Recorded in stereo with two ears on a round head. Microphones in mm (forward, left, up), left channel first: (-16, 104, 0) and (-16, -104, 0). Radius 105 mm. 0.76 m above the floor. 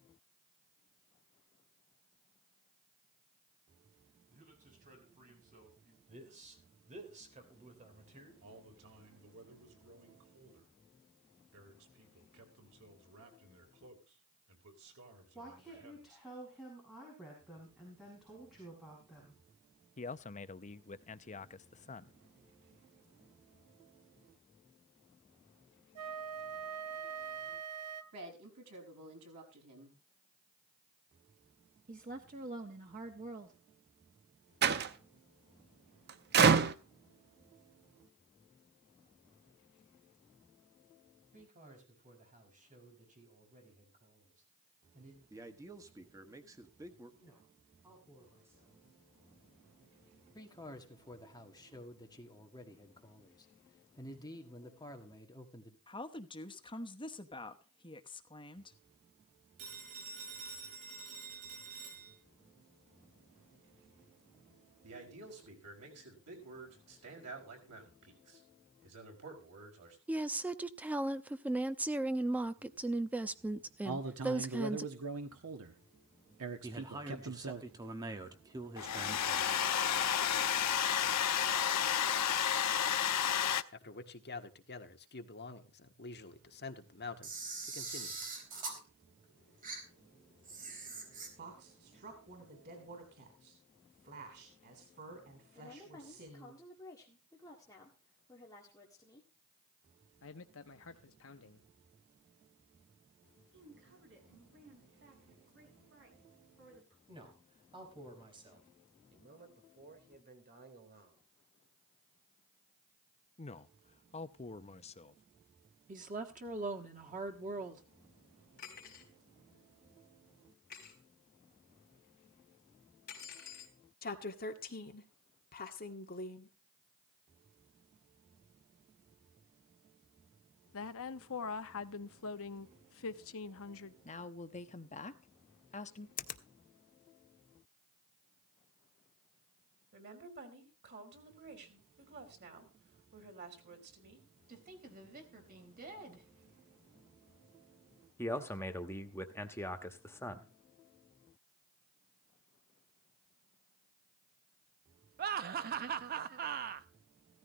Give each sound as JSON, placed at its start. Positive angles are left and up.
{"t": 4.3, "sound": "a man speaking", "side_deg": -35, "distance_m": 6.0}
{"t": 6.1, "sound": "a man speaking", "side_deg": -35, "distance_m": 3.5}
{"t": 8.4, "sound": "a man speaking", "side_deg": -60, "distance_m": 3.5}
{"t": 15.3, "sound": "a woman speaking", "side_deg": 0, "distance_m": 5.5}
{"t": 20.0, "sound": "a man speaking", "side_deg": 30, "distance_m": 0.5}
{"t": 25.9, "sound": "a flute", "side_deg": -75, "distance_m": 1.2}
{"t": 28.1, "sound": "a woman speaking", "side_deg": -80, "distance_m": 5.0}
{"t": 31.9, "sound": "a woman speaking", "side_deg": -35, "distance_m": 1.2}
{"t": 34.6, "sound": "a door slam", "side_deg": -45, "distance_m": 0.8}
{"t": 41.3, "sound": "a man speaking", "side_deg": -35, "distance_m": 6.0}
{"t": 45.3, "sound": "a man speaking", "side_deg": -15, "distance_m": 1.2}
{"t": 47.2, "sound": "a man speaking", "side_deg": -10, "distance_m": 6.0}
{"t": 50.4, "sound": "a man speaking", "side_deg": 20, "distance_m": 1.9}
{"t": 55.9, "sound": "a woman speaking", "side_deg": 20, "distance_m": 0.9}
{"t": 59.6, "sound": "a phone ringing", "side_deg": -80, "distance_m": 8.0}
{"t": 64.8, "sound": "a man speaking", "side_deg": -70, "distance_m": 5.0}
{"t": 70.1, "sound": "a woman speaking", "side_deg": -5, "distance_m": 0.7}
{"t": 73.8, "sound": "a man speaking", "side_deg": -65, "distance_m": 1.2}
{"t": 76.6, "sound": "a man speaking", "side_deg": -15, "distance_m": 1.2}
{"t": 78.8, "sound": "a hair dryer", "side_deg": 75, "distance_m": 0.6}
{"t": 83.7, "sound": "a man speaking", "side_deg": 50, "distance_m": 1.4}
{"t": 87.2, "sound": "a camera shutter", "side_deg": -40, "distance_m": 4.0}
{"t": 91.4, "sound": "a woman speaking", "side_deg": -45, "distance_m": 3.0}
{"t": 95.5, "sound": "a woman speaking", "side_deg": 15, "distance_m": 2.0}
{"t": 100.2, "sound": "a man speaking", "side_deg": 60, "distance_m": 0.9}
{"t": 103.5, "sound": "a woman speaking", "side_deg": -55, "distance_m": 6.5}
{"t": 107.1, "sound": "a man speaking", "side_deg": -20, "distance_m": 4.0}
{"t": 109.1, "sound": "a man speaking", "side_deg": -45, "distance_m": 3.5}
{"t": 113.4, "sound": "a man speaking", "side_deg": 30, "distance_m": 0.6}
{"t": 115.9, "sound": "a woman speaking", "side_deg": -35, "distance_m": 1.6}
{"t": 118.6, "sound": "cutlery clinking", "side_deg": 45, "distance_m": 3.5}
{"t": 124.0, "sound": "a woman speaking", "side_deg": 40, "distance_m": 1.7}
{"t": 130.7, "sound": "a woman speaking", "side_deg": 65, "distance_m": 0.8}
{"t": 134.1, "sound": "a woman speaking", "side_deg": 30, "distance_m": 1.0}
{"t": 136.2, "sound": "a finger snap", "side_deg": 35, "distance_m": 0.6}
{"t": 139.9, "sound": "a woman speaking", "side_deg": -45, "distance_m": 3.0}
{"t": 144.5, "sound": "a woman speaking", "side_deg": -40, "distance_m": 3.5}
{"t": 148.2, "sound": "a man speaking", "side_deg": 10, "distance_m": 1.0}
{"t": 155.2, "sound": "laughter", "side_deg": -40, "distance_m": 0.6}